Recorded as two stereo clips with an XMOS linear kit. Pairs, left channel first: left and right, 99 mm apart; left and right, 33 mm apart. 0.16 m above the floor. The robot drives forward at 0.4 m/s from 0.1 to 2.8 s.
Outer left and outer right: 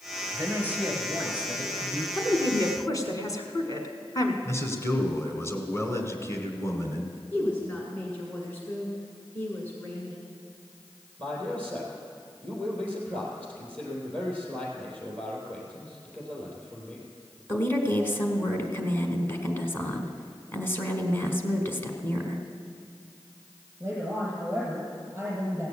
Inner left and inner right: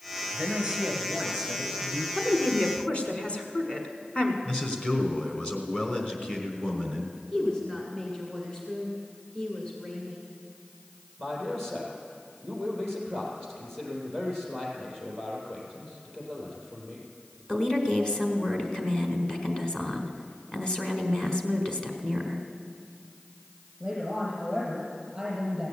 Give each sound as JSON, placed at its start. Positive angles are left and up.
{"t": 0.3, "sound": "a man speaking", "side_deg": -20, "distance_m": 2.5}
{"t": 2.1, "sound": "a woman speaking", "side_deg": 35, "distance_m": 1.5}
{"t": 4.5, "sound": "a man speaking", "side_deg": 25, "distance_m": 1.5}
{"t": 7.3, "sound": "a woman speaking", "side_deg": 20, "distance_m": 2.0}
{"t": 11.2, "sound": "a man speaking", "side_deg": 15, "distance_m": 3.5}
{"t": 17.5, "sound": "a woman speaking", "side_deg": 20, "distance_m": 1.3}
{"t": 23.8, "sound": "a woman speaking", "side_deg": -20, "distance_m": 4.5}